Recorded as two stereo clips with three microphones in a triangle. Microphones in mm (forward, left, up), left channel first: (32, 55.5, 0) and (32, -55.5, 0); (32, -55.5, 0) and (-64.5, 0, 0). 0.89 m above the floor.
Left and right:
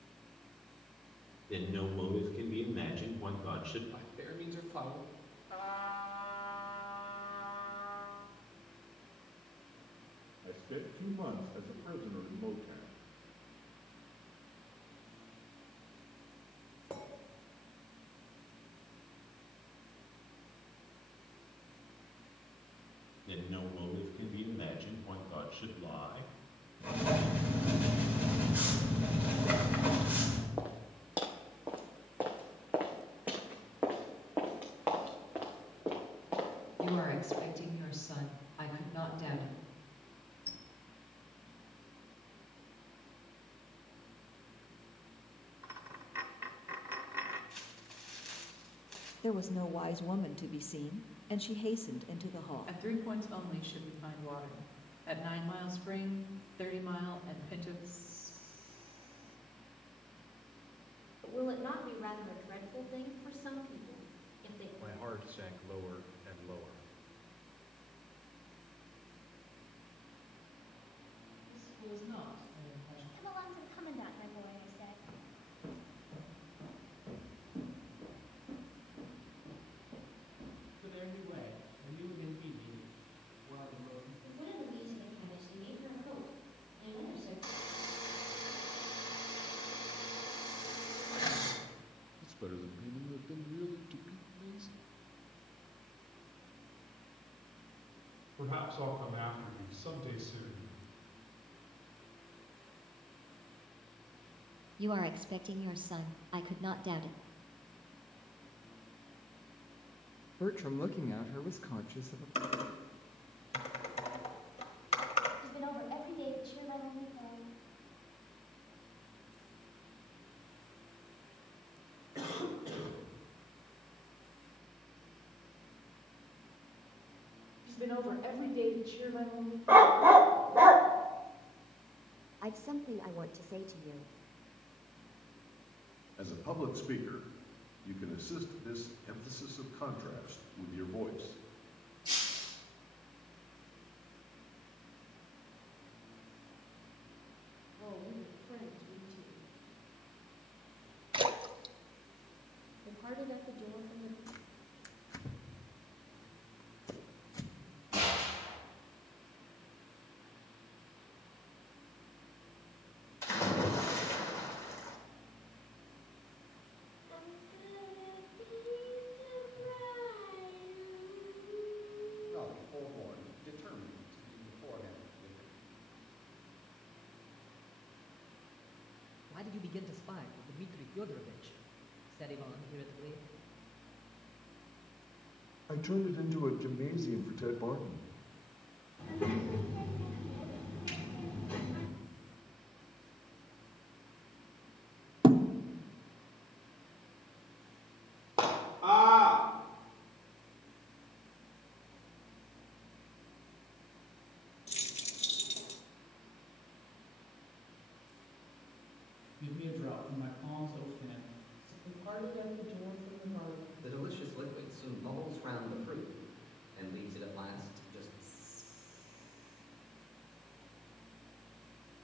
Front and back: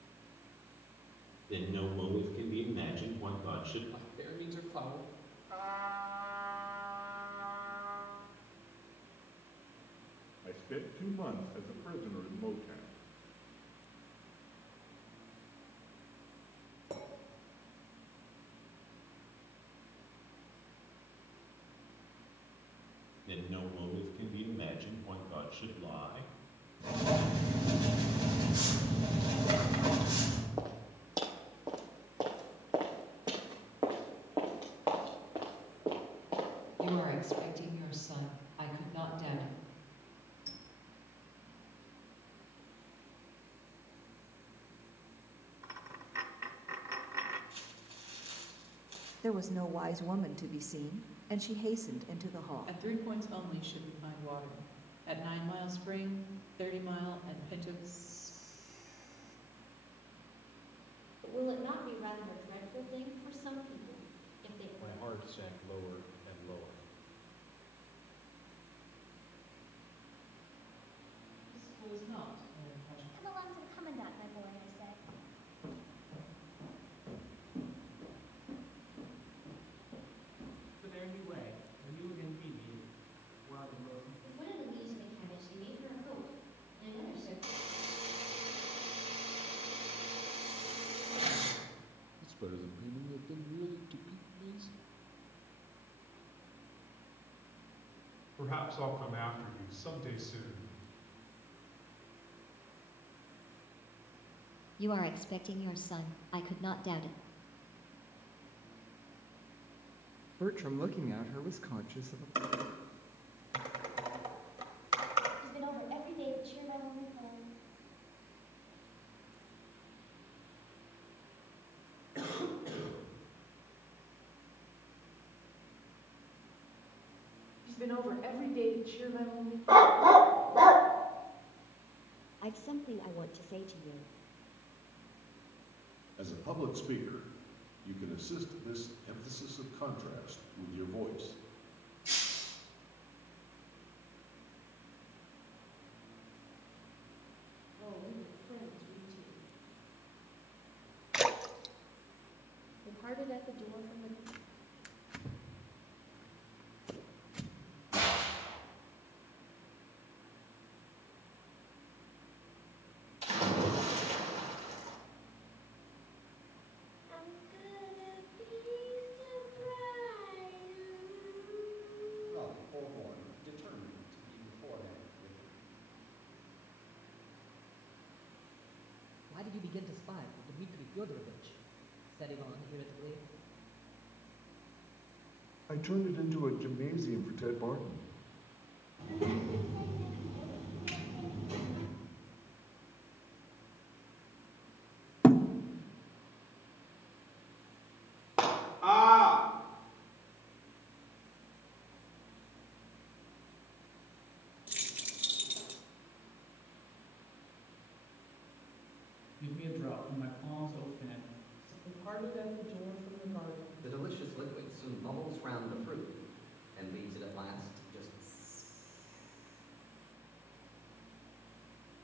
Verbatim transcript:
And no motive can be imagined why God should lack bearings or power. I spent two months as a prisoner in Motown. And no motive can be imagined why God should lie. You are expecting your son. I could not doubt it. There was no wise woman to be seen, and she hastened into the hall. At three points only should we find water. At Nine Mile Spring, Thirty Mile, and Pintos. Will it not be rather a dreadful thing for some people if they... My heart sank lower and lower. This school is not an impression. To the lens of Commandant, my boy, I said. For there we way, and you again be needed. Wild and broken. With one of the leaves of the cabbage, they made her a coat, and another said... It's better than painting the thing really to pieces. Perhaps I'll come after you someday soon. You are expecting your son. I could not doubt it. Bertram, looking at her, was conscious of a... He's been over every day to cheer my lonely pen. He's been over every day to cheer my lonely pen. I've something I want to say to you. As a public speaker, you can assist this emphasis of contrast with your voice. Oh, we were friends, we too. We parted at the door from the... Why did you begin to spy for Dmitri Fyodorovich? Said Ivan irritably. I turned it into a gymnasium for Ted Barton. Ah! Give me a drop from my palms, O fan. We parted at the door from the garden. The delicious liquid soon bubbles round the fruit, and leaves it at last just...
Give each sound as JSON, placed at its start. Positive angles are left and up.
{"t": 1.5, "sound": "a man speaking", "azimuth_deg": 170, "distance_m": 2.0}
{"t": 3.9, "sound": "a man speaking", "azimuth_deg": -165, "distance_m": 2.5}
{"t": 5.5, "sound": "a trumpet", "azimuth_deg": 105, "distance_m": 1.0}
{"t": 10.4, "sound": "a man speaking", "azimuth_deg": -100, "distance_m": 1.2}
{"t": 16.9, "sound": "a clink", "azimuth_deg": 170, "distance_m": 2.0}
{"t": 23.3, "sound": "a man speaking", "azimuth_deg": 120, "distance_m": 1.8}
{"t": 26.8, "sound": "writing", "azimuth_deg": -165, "distance_m": 2.5}
{"t": 30.6, "sound": "footsteps", "azimuth_deg": -165, "distance_m": 1.4}
{"t": 36.8, "sound": "a woman speaking", "azimuth_deg": 150, "distance_m": 2.5}
{"t": 40.5, "sound": "a squeak", "azimuth_deg": -150, "distance_m": 1.1}
{"t": 45.6, "sound": "a dropped coin", "azimuth_deg": -150, "distance_m": 0.9}
{"t": 47.5, "sound": "crumpling", "azimuth_deg": 175, "distance_m": 2.5}
{"t": 49.2, "sound": "a woman speaking", "azimuth_deg": 95, "distance_m": 0.6}
{"t": 52.7, "sound": "a woman speaking", "azimuth_deg": 165, "distance_m": 1.8}
{"t": 57.8, "sound": "whispering", "azimuth_deg": -120, "distance_m": 1.5}
{"t": 61.2, "sound": "a woman speaking", "azimuth_deg": 160, "distance_m": 3.0}
{"t": 64.8, "sound": "a man speaking", "azimuth_deg": -20, "distance_m": 1.3}
{"t": 71.5, "sound": "a woman speaking", "azimuth_deg": -145, "distance_m": 6.0}
{"t": 73.1, "sound": "a woman speaking", "azimuth_deg": 105, "distance_m": 1.5}
{"t": 75.0, "sound": "footsteps", "azimuth_deg": -170, "distance_m": 3.5}
{"t": 80.8, "sound": "a man speaking", "azimuth_deg": -115, "distance_m": 6.5}
{"t": 84.2, "sound": "a woman speaking", "azimuth_deg": -120, "distance_m": 4.5}
{"t": 87.4, "sound": "a buzzer", "azimuth_deg": 140, "distance_m": 3.0}
{"t": 92.2, "sound": "a man speaking", "azimuth_deg": -170, "distance_m": 0.7}
{"t": 98.4, "sound": "a man speaking", "azimuth_deg": -120, "distance_m": 3.0}
{"t": 104.8, "sound": "a woman speaking", "azimuth_deg": -60, "distance_m": 0.5}
{"t": 110.4, "sound": "a woman speaking", "azimuth_deg": 115, "distance_m": 0.6}
{"t": 112.3, "sound": "typing on a keyboard", "azimuth_deg": 105, "distance_m": 1.4}
{"t": 115.4, "sound": "a woman speaking", "azimuth_deg": 140, "distance_m": 4.0}
{"t": 122.2, "sound": "a cough", "azimuth_deg": -145, "distance_m": 5.0}
{"t": 127.7, "sound": "a woman speaking", "azimuth_deg": -140, "distance_m": 3.5}
{"t": 129.7, "sound": "a dog barking", "azimuth_deg": -160, "distance_m": 1.1}
{"t": 132.4, "sound": "a woman speaking", "azimuth_deg": -25, "distance_m": 0.7}
{"t": 136.2, "sound": "a man speaking", "azimuth_deg": 160, "distance_m": 1.7}
{"t": 142.1, "sound": "breaking glass", "azimuth_deg": -140, "distance_m": 6.0}
{"t": 147.8, "sound": "a woman speaking", "azimuth_deg": -170, "distance_m": 2.5}
{"t": 151.1, "sound": "a splash", "azimuth_deg": -125, "distance_m": 0.6}
{"t": 152.8, "sound": "a woman speaking", "azimuth_deg": -130, "distance_m": 1.7}
{"t": 154.3, "sound": "tearing paper", "azimuth_deg": 70, "distance_m": 0.8}
{"t": 157.9, "sound": "a gunshot", "azimuth_deg": -145, "distance_m": 7.0}
{"t": 163.2, "sound": "a splash", "azimuth_deg": 155, "distance_m": 1.9}
{"t": 167.1, "sound": "singing", "azimuth_deg": 65, "distance_m": 1.0}
{"t": 172.3, "sound": "a man speaking", "azimuth_deg": 165, "distance_m": 2.5}
{"t": 179.3, "sound": "a man speaking", "azimuth_deg": 180, "distance_m": 0.8}
{"t": 185.7, "sound": "a man speaking", "azimuth_deg": 35, "distance_m": 1.0}
{"t": 189.0, "sound": "a child speaking", "azimuth_deg": 165, "distance_m": 2.0}
{"t": 190.9, "sound": "a finger snap", "azimuth_deg": -140, "distance_m": 3.0}
{"t": 195.2, "sound": "a thud", "azimuth_deg": -105, "distance_m": 0.5}
{"t": 198.4, "sound": "a scream", "azimuth_deg": -130, "distance_m": 2.0}
{"t": 204.7, "sound": "keys jangling", "azimuth_deg": 75, "distance_m": 0.8}
{"t": 209.4, "sound": "a man speaking", "azimuth_deg": -110, "distance_m": 5.0}
{"t": 211.8, "sound": "a woman speaking", "azimuth_deg": -120, "distance_m": 5.0}
{"t": 213.8, "sound": "a man speaking", "azimuth_deg": -140, "distance_m": 4.0}
{"t": 218.2, "sound": "whispering", "azimuth_deg": -140, "distance_m": 3.0}